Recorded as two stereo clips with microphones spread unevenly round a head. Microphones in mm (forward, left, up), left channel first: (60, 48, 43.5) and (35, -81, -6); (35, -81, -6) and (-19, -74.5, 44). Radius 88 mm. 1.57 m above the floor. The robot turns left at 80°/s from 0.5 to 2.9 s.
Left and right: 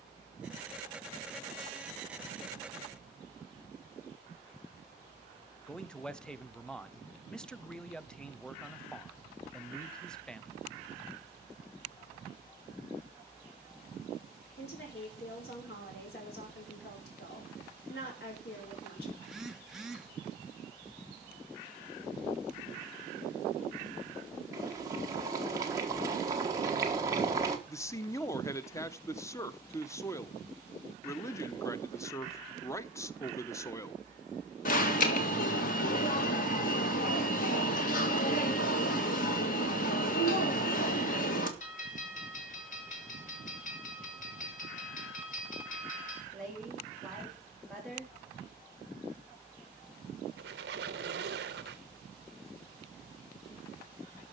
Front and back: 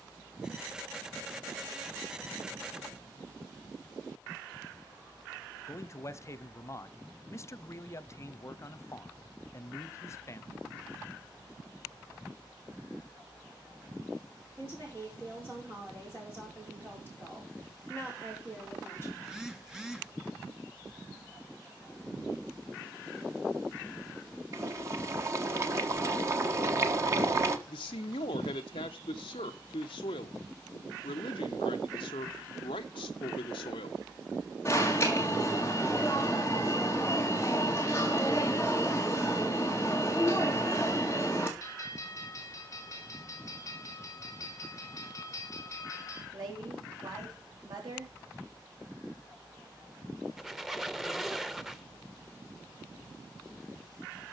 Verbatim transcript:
Going to West Haven, Vermont, Mister Greeley obtained work on a farm and moved his family into the hayfields on holidays. I was often compelled to go, not, I fear, with much The seigneur had attached the serf to the soil. Religion granted the serf rights over the soil. Lady, wife, mother.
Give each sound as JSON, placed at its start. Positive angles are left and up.
{"t": 5.7, "sound": "a man speaking", "azimuth_deg": -10, "distance_m": 0.8}
{"t": 14.6, "sound": "a woman speaking", "azimuth_deg": 105, "distance_m": 4.0}
{"t": 19.2, "sound": "a phone buzzing", "azimuth_deg": 155, "distance_m": 0.6}
{"t": 24.5, "sound": "boiling", "azimuth_deg": 180, "distance_m": 1.2}
{"t": 27.7, "sound": "a man speaking", "azimuth_deg": 40, "distance_m": 0.7}
{"t": 34.6, "sound": "an alarm", "azimuth_deg": 75, "distance_m": 1.7}
{"t": 41.6, "sound": "a bell", "azimuth_deg": 60, "distance_m": 2.5}
{"t": 46.3, "sound": "a woman speaking", "azimuth_deg": 165, "distance_m": 3.5}
{"t": 50.4, "sound": "a squeak", "azimuth_deg": -140, "distance_m": 0.9}